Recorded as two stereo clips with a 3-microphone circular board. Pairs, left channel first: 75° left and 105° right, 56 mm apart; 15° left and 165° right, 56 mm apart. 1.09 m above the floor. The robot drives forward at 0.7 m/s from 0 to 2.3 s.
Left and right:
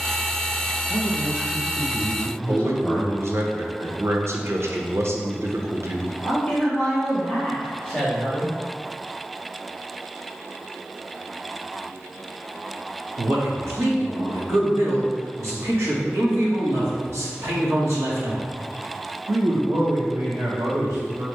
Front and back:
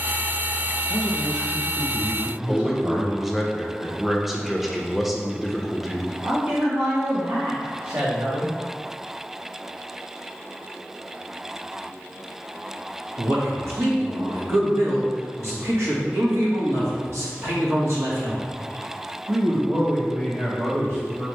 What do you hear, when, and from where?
0.9 s a man speaking: 80° left, 0.6 m; by 3.1 s 145° left, 1.0 m
2.5 s a man speaking: 80° right, 0.6 m
6.2 s a man speaking: 160° left, 1.4 m
13.2 s a man speaking: 135° right, 1.4 m
19.3 s a man speaking: 120° right, 1.0 m